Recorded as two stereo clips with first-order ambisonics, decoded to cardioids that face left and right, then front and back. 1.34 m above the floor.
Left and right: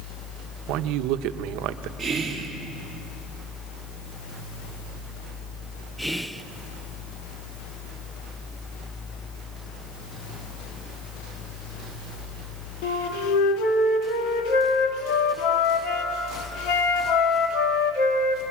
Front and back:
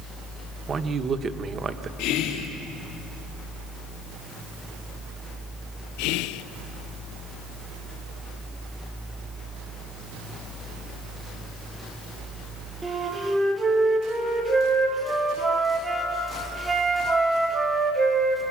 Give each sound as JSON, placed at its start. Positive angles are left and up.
{"t": 0.7, "sound": "a man speaking", "azimuth_deg": -115, "distance_m": 0.9}
{"t": 2.0, "sound": "whispering", "azimuth_deg": -10, "distance_m": 3.0}
{"t": 6.0, "sound": "whispering", "azimuth_deg": 0, "distance_m": 0.5}
{"t": 12.8, "sound": "a flute", "azimuth_deg": 100, "distance_m": 2.5}